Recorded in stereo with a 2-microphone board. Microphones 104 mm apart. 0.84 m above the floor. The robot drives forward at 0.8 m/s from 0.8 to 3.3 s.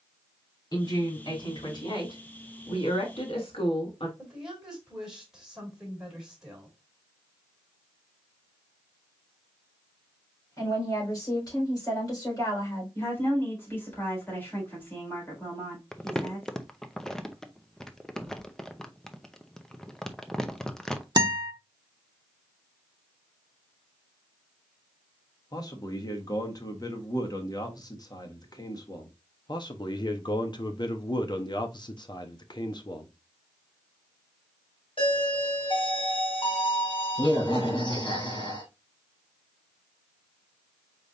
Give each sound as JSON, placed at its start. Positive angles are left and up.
{"t": 0.7, "sound": "a woman speaking", "side_deg": 40, "distance_m": 4.0}
{"t": 4.2, "sound": "a woman speaking", "side_deg": -5, "distance_m": 3.0}
{"t": 10.6, "sound": "a woman speaking", "side_deg": 30, "distance_m": 3.5}
{"t": 12.9, "sound": "a woman speaking", "side_deg": 20, "distance_m": 4.0}
{"t": 15.9, "sound": "crumpling", "side_deg": 5, "distance_m": 0.6}
{"t": 21.2, "sound": "a guitar", "side_deg": -40, "distance_m": 0.9}
{"t": 25.5, "sound": "a man speaking", "side_deg": 40, "distance_m": 1.2}
{"t": 29.5, "sound": "a man speaking", "side_deg": 45, "distance_m": 0.8}
{"t": 35.0, "sound": "a doorbell", "side_deg": 55, "distance_m": 3.0}